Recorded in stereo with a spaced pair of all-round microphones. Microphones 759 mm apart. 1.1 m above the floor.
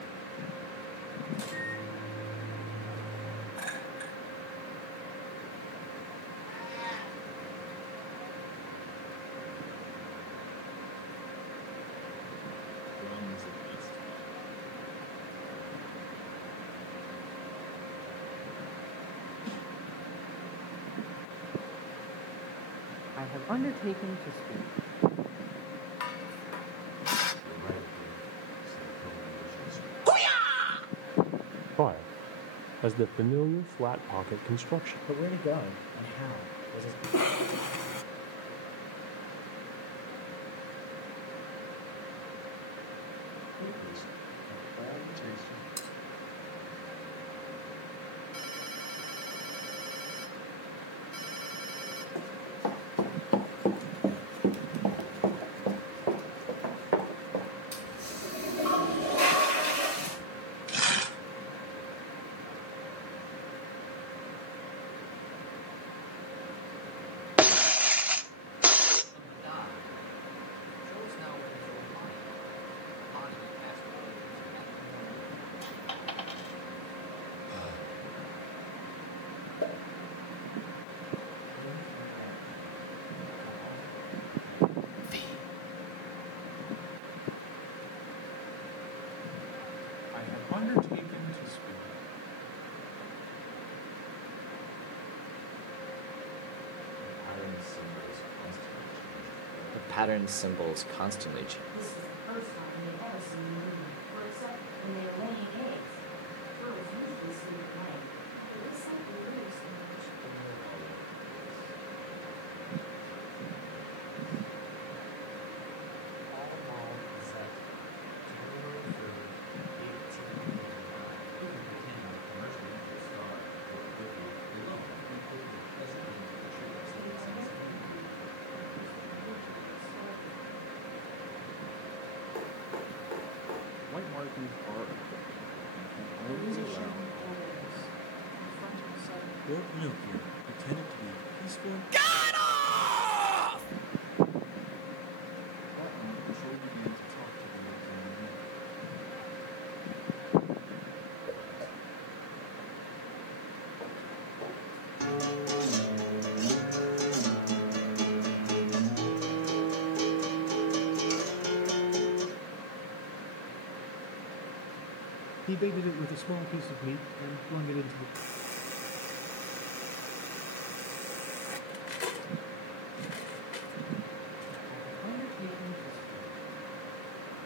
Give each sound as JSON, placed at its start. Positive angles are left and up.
{"t": 1.3, "sound": "a microwave", "side_deg": -65, "distance_m": 7.5}
{"t": 3.6, "sound": "a clink", "side_deg": -70, "distance_m": 8.5}
{"t": 6.5, "sound": "a cat meowing", "side_deg": -65, "distance_m": 5.0}
{"t": 12.8, "sound": "a man speaking", "side_deg": 15, "distance_m": 1.5}
{"t": 19.5, "sound": "a snare drum", "side_deg": -5, "distance_m": 6.5}
{"t": 23.2, "sound": "a man speaking", "side_deg": -5, "distance_m": 0.6}
{"t": 26.0, "sound": "dishes clattering", "side_deg": 75, "distance_m": 0.9}
{"t": 27.4, "sound": "a man speaking", "side_deg": 30, "distance_m": 3.5}
{"t": 30.1, "sound": "a shout", "side_deg": -65, "distance_m": 1.4}
{"t": 31.8, "sound": "a man speaking", "side_deg": -70, "distance_m": 0.5}
{"t": 35.1, "sound": "a man speaking", "side_deg": 55, "distance_m": 0.8}
{"t": 37.0, "sound": "a cough", "side_deg": 25, "distance_m": 0.8}
{"t": 43.6, "sound": "a man speaking", "side_deg": 45, "distance_m": 2.0}
{"t": 45.8, "sound": "chewing", "side_deg": -20, "distance_m": 2.5}
{"t": 48.3, "sound": "a ringtone", "side_deg": -25, "distance_m": 2.5}
{"t": 52.1, "sound": "running footsteps", "side_deg": 35, "distance_m": 2.5}
{"t": 57.7, "sound": "a toilet flushing", "side_deg": -25, "distance_m": 7.0}
{"t": 60.7, "sound": "tearing paper", "side_deg": -35, "distance_m": 1.3}
{"t": 67.4, "sound": "breaking glass", "side_deg": 0, "distance_m": 0.6}
{"t": 69.1, "sound": "a man speaking", "side_deg": -50, "distance_m": 3.5}
{"t": 75.6, "sound": "a dropped coin", "side_deg": 10, "distance_m": 2.5}
{"t": 77.5, "sound": "breathing", "side_deg": 20, "distance_m": 1.2}
{"t": 79.6, "sound": "a pop", "side_deg": 20, "distance_m": 1.6}
{"t": 81.6, "sound": "a man speaking", "side_deg": -45, "distance_m": 5.5}
{"t": 85.0, "sound": "whispering", "side_deg": 40, "distance_m": 0.9}
{"t": 90.1, "sound": "a man speaking", "side_deg": 35, "distance_m": 2.0}
{"t": 97.0, "sound": "a man speaking", "side_deg": -70, "distance_m": 10.0}
{"t": 99.7, "sound": "a man speaking", "side_deg": -80, "distance_m": 0.9}
{"t": 101.7, "sound": "a woman speaking", "side_deg": -60, "distance_m": 7.5}
{"t": 108.3, "sound": "a woman speaking", "side_deg": -75, "distance_m": 10.0}
{"t": 110.2, "sound": "a man speaking", "side_deg": -80, "distance_m": 6.5}
{"t": 116.3, "sound": "a man speaking", "side_deg": -50, "distance_m": 4.0}
{"t": 121.4, "sound": "a man speaking", "side_deg": -40, "distance_m": 8.0}
{"t": 127.0, "sound": "a woman speaking", "side_deg": -70, "distance_m": 9.0}
{"t": 132.3, "sound": "dripping", "side_deg": -75, "distance_m": 4.0}
{"t": 133.9, "sound": "a man speaking", "side_deg": -5, "distance_m": 0.5}
{"t": 136.3, "sound": "a woman speaking", "side_deg": 35, "distance_m": 3.0}
{"t": 139.5, "sound": "a man speaking", "side_deg": 15, "distance_m": 0.8}
{"t": 141.9, "sound": "a shout", "side_deg": -80, "distance_m": 0.9}
{"t": 145.7, "sound": "a man speaking", "side_deg": 30, "distance_m": 1.9}
{"t": 151.3, "sound": "footsteps", "side_deg": -80, "distance_m": 8.5}
{"t": 155.0, "sound": "a guitar", "side_deg": -75, "distance_m": 3.0}
{"t": 165.5, "sound": "a man speaking", "side_deg": 20, "distance_m": 0.7}
{"t": 168.2, "sound": "a buzzer", "side_deg": 5, "distance_m": 0.9}
{"t": 171.7, "sound": "cutlery clinking", "side_deg": 60, "distance_m": 0.9}
{"t": 174.7, "sound": "a man speaking", "side_deg": -15, "distance_m": 5.5}